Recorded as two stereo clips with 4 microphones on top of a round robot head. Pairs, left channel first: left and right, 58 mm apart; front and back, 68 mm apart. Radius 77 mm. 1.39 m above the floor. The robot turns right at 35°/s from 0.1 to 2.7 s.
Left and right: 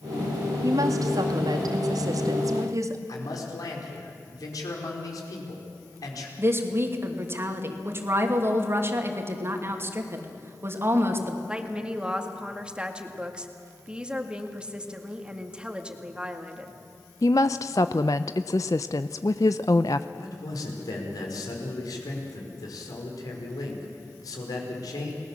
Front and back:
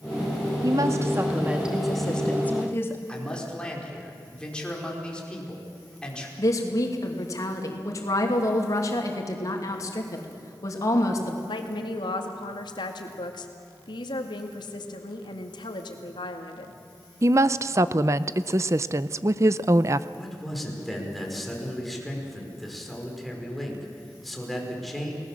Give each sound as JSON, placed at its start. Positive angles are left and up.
{"t": 0.6, "sound": "a woman speaking", "azimuth_deg": -135, "distance_m": 2.0}
{"t": 3.1, "sound": "a man speaking", "azimuth_deg": 75, "distance_m": 5.0}
{"t": 6.4, "sound": "a woman speaking", "azimuth_deg": -45, "distance_m": 3.0}
{"t": 11.5, "sound": "a woman speaking", "azimuth_deg": -15, "distance_m": 2.0}
{"t": 17.2, "sound": "a woman speaking", "azimuth_deg": 135, "distance_m": 0.5}
{"t": 20.1, "sound": "a man speaking", "azimuth_deg": 90, "distance_m": 5.0}